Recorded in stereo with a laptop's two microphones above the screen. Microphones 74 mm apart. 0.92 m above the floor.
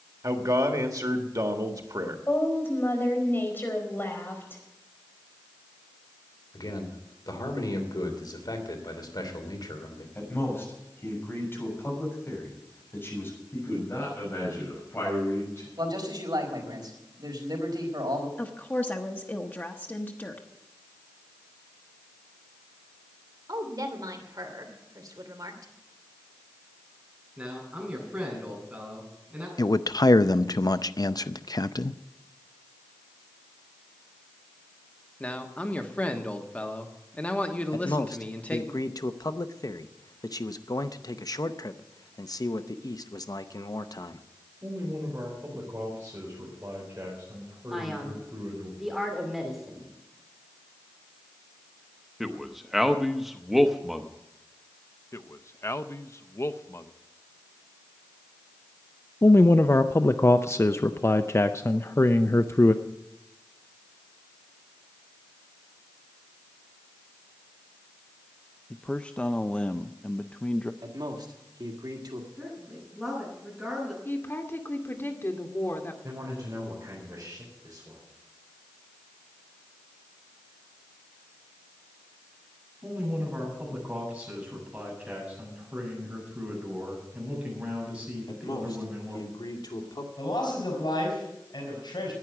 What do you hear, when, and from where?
0.2 s a man speaking: 55° right (ahead or behind), 1.6 m
2.3 s a woman speaking: 30° left (ahead or behind), 4.5 m
6.5 s a man speaking: 65° left (ahead or behind), 3 m
10.2 s a man speaking: 30° left (ahead or behind), 7 m
13.5 s a man speaking: 35° left (ahead or behind), 5.5 m
15.8 s a man speaking: 75° right (ahead or behind), 4.5 m
18.4 s a woman speaking: 30° left (ahead or behind), 0.8 m
23.5 s a woman speaking: 60° right (ahead or behind), 2.5 m
27.4 s a man speaking: 15° right (ahead or behind), 8 m
29.6 s a man speaking: 60° left (ahead or behind), 0.5 m
35.2 s a man speaking: 20° left (ahead or behind), 1.1 m
37.7 s a man speaking: 60° left (ahead or behind), 0.7 m
44.6 s a man speaking: 30° right (ahead or behind), 4 m
47.7 s a man speaking: 5° right (ahead or behind), 3 m
52.2 s a man speaking: centre (ahead or behind), 0.7 m
55.1 s a man speaking: 40° left (ahead or behind), 0.6 m
59.2 s a man speaking: 40° left (ahead or behind), 0.5 m
68.7 s a man speaking: 15° left (ahead or behind), 0.6 m
70.8 s a man speaking: 65° right (ahead or behind), 1.7 m
72.4 s a woman speaking: centre (ahead or behind), 8 m
74.0 s a woman speaking: 30° left (ahead or behind), 2 m
76.0 s a man speaking: 40° right (ahead or behind), 5 m
82.8 s a man speaking: 15° right (ahead or behind), 8 m
88.3 s a man speaking: 75° left (ahead or behind), 2.5 m
90.2 s a man speaking: 85° left, 5 m